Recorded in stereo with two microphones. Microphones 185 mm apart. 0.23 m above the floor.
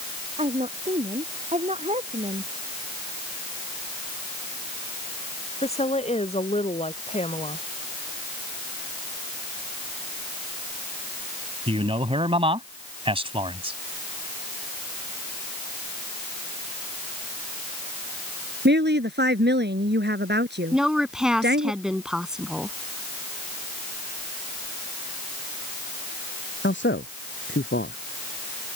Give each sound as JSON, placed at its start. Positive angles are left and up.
{"t": 0.4, "sound": "a woman speaking", "side_deg": -35}
{"t": 5.6, "sound": "a woman speaking", "side_deg": 35}
{"t": 11.7, "sound": "a man speaking", "side_deg": -30}
{"t": 18.6, "sound": "a woman speaking", "side_deg": -70}
{"t": 20.7, "sound": "a woman speaking", "side_deg": -5}
{"t": 26.6, "sound": "a man speaking", "side_deg": 85}